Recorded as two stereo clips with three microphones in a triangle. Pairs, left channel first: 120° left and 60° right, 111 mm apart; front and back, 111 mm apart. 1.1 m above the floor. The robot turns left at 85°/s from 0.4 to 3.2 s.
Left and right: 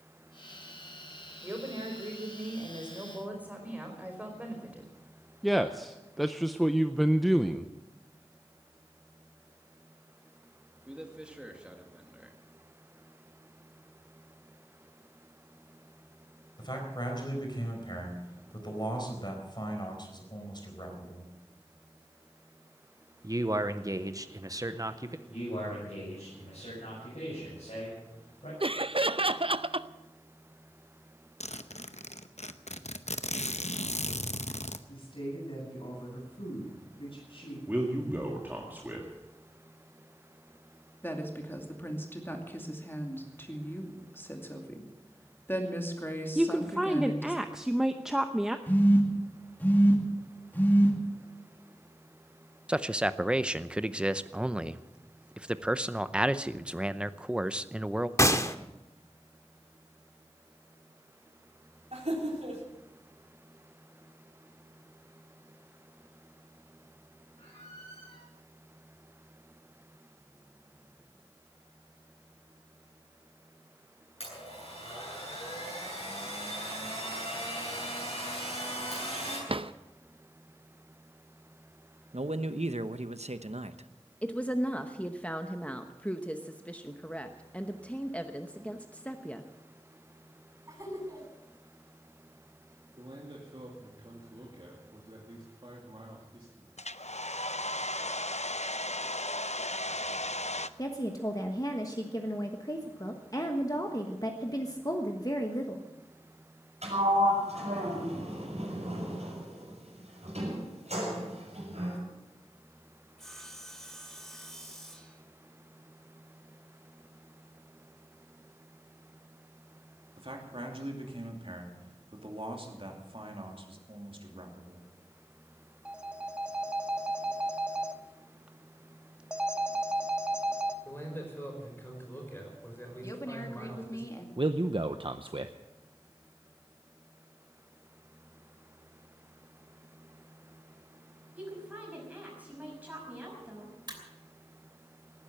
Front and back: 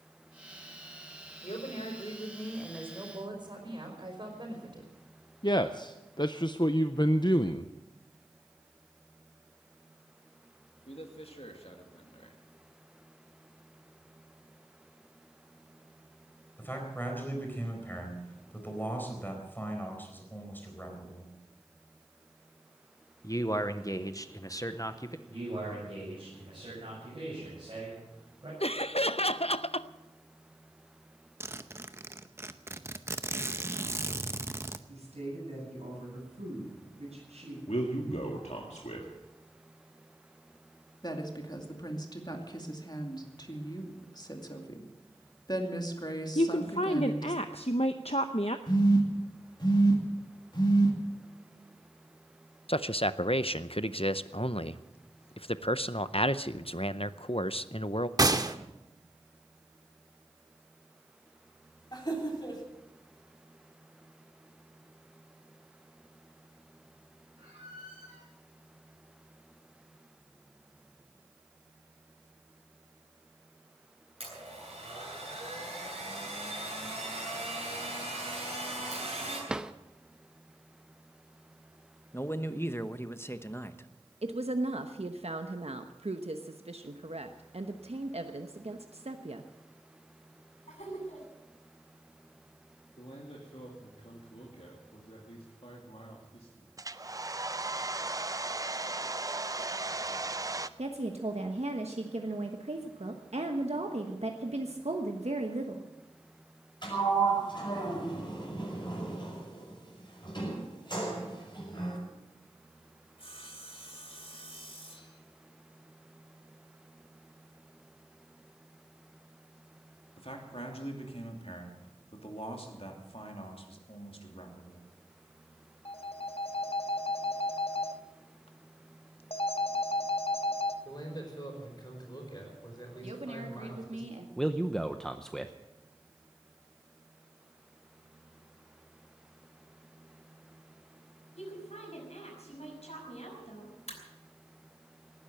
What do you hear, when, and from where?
1.4 s a woman speaking: 15° left, 4 m; by 4.9 s 140° right, 4 m
5.4 s a man speaking: 30° left, 0.6 m
10.9 s a man speaking: 20° left, 2.5 m
16.6 s a man speaking: 70° left, 4.5 m
23.2 s a man speaking: 30° right, 0.8 m
25.3 s a man speaking: 135° left, 8 m
28.6 s laughter: 25° right, 0.6 m
31.4 s a zipper: 110° left, 0.8 m
34.9 s a woman speaking: 160° left, 10 m
37.7 s a man speaking: 15° left, 1.9 m
41.0 s a woman speaking: 50° left, 2.5 m
46.4 s a woman speaking: 25° left, 0.7 m
48.7 s a phone buzzing: 45° left, 2.5 m
52.7 s a man speaking: 20° left, 0.6 m
58.2 s a gunshot: 160° left, 0.8 m
61.9 s laughter: 50° right, 3.5 m
67.4 s a squeak: 140° left, 8.5 m
74.2 s a blender: 150° left, 10 m
79.5 s a drawer: 100° right, 0.6 m
82.1 s a man speaking: 70° right, 0.9 m
84.2 s a woman speaking: 160° right, 0.9 m
90.7 s laughter: straight ahead, 8.5 m
93.0 s a man speaking: 20° right, 2.5 m
96.8 s a hair dryer: 120° left, 0.5 m
100.8 s a woman speaking: 175° left, 1.3 m
106.8 s a sliding door: 45° right, 6.5 m
113.2 s sawing: 35° left, 2 m
120.2 s a man speaking: 25° right, 3 m
125.8 s a phone ringing: 20° left, 0.8 m
130.8 s a man speaking: 50° left, 5.5 m
133.0 s a woman speaking: straight behind, 2.5 m
134.4 s a man speaking: 85° right, 0.7 m
141.3 s a woman speaking: 15° left, 6 m
143.9 s a camera shutter: 10° right, 3 m